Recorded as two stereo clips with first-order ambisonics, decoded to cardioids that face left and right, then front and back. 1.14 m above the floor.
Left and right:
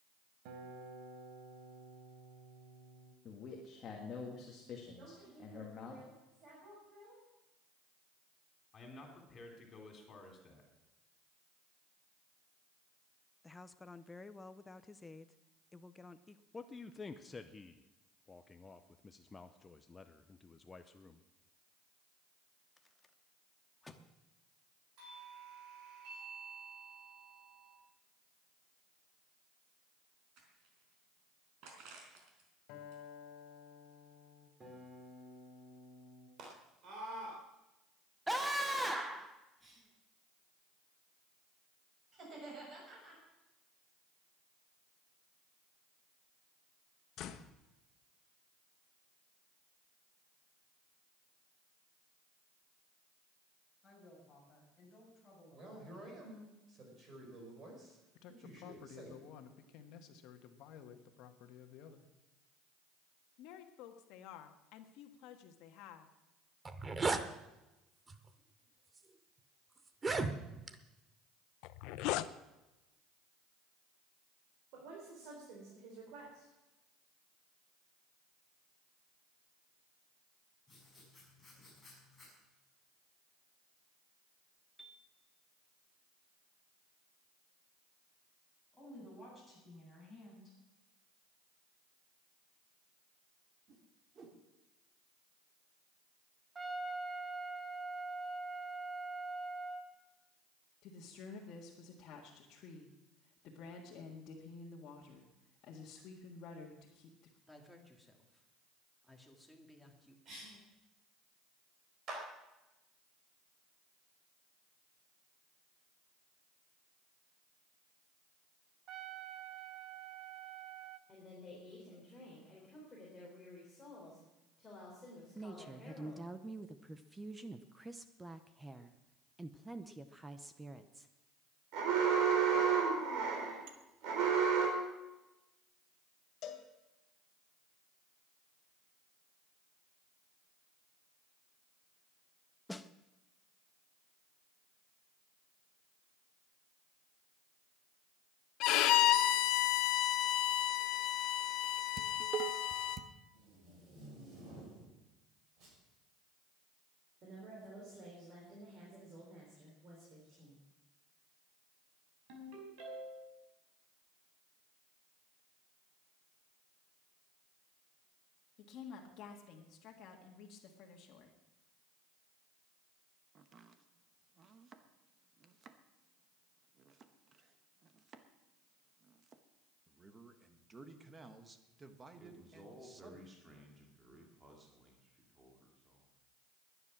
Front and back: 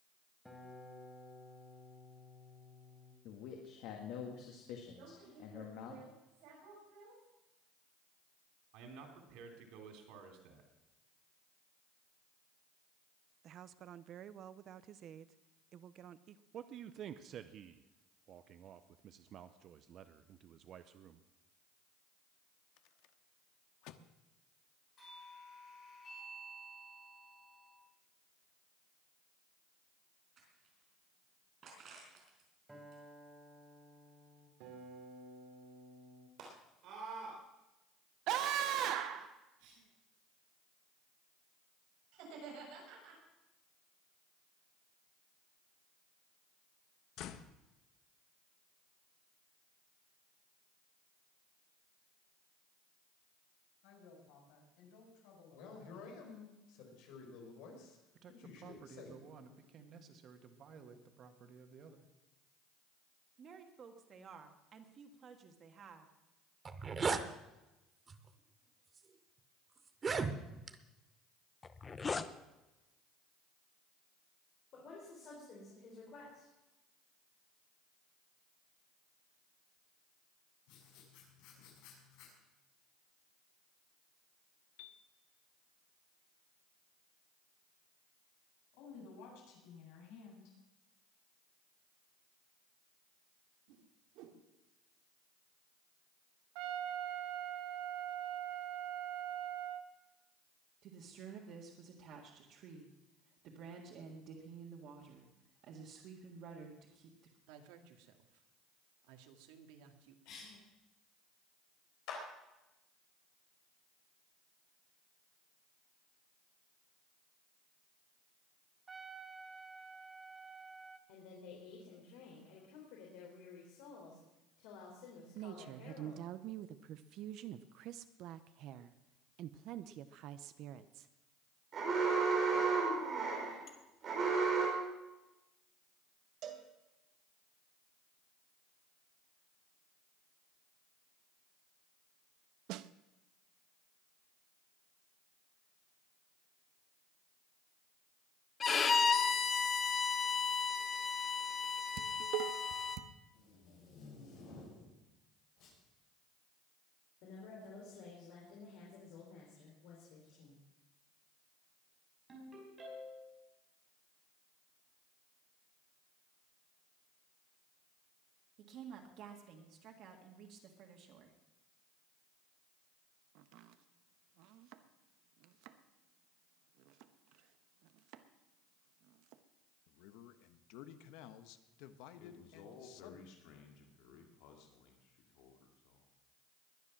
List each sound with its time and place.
0.5 s a guitar: 85° right, 2 m
3.2 s a man speaking: 30° left, 1.9 m
5.0 s a woman speaking: 145° right, 6 m
8.7 s a man speaking: 155° left, 3.5 m
13.4 s a woman speaking: 165° left, 0.6 m
16.5 s a man speaking: 155° left, 0.6 m
22.8 s a rattle: 10° left, 0.9 m
25.0 s a doorbell: 65° right, 6.5 m
30.4 s crushing: 120° right, 4.5 m
32.7 s a guitar: 95° left, 2.5 m
34.6 s a guitar: 160° right, 4 m
36.4 s a scream: 140° right, 3.5 m
38.3 s a scream: 175° right, 0.8 m
39.6 s a cough: 175° right, 8.5 m
42.1 s laughter: 150° right, 8 m
47.2 s a door slam: 40° left, 0.9 m
53.8 s a woman speaking: 15° left, 5.5 m
55.5 s a man speaking: 25° right, 5 m
58.1 s a man speaking: 125° left, 1.6 m
63.4 s a woman speaking: 120° left, 1.5 m
66.7 s a zipper: 145° right, 0.8 m
71.6 s a zipper: 75° left, 0.6 m
74.7 s a woman speaking: 60° right, 4 m
80.7 s writing: straight ahead, 7 m
84.8 s a piano: straight ahead, 1.3 m
88.7 s a woman speaking: 5° right, 8.5 m
93.7 s a whoosh: 155° right, 1.8 m
96.5 s a trumpet: 170° right, 1.4 m
100.8 s a woman speaking: 135° left, 1.8 m
107.5 s a man speaking: straight behind, 2.0 m
110.2 s a cough: 30° right, 4 m
112.1 s a clap: 30° right, 4.5 m
118.9 s a trumpet: 115° right, 0.7 m
121.1 s a woman speaking: 10° left, 4 m
125.3 s a woman speaking: 170° right, 0.6 m
131.7 s an alarm: 120° right, 4.5 m
133.7 s dishes clattering: 65° right, 1.7 m
136.4 s a cowbell: 135° left, 1.8 m
142.7 s a snare drum: 170° left, 0.5 m
148.6 s a violin: 65° left, 1.1 m
152.0 s dishes clattering: 155° right, 0.9 m
153.3 s tape being pulled: 40° right, 6.5 m
157.2 s a woman speaking: 30° right, 4 m
162.3 s a ringtone: 110° right, 5 m
168.6 s a woman speaking: 135° left, 1.9 m
173.3 s chopping: 155° right, 1.0 m
179.9 s a man speaking: 15° right, 1.2 m
182.2 s a man speaking: 15° right, 2 m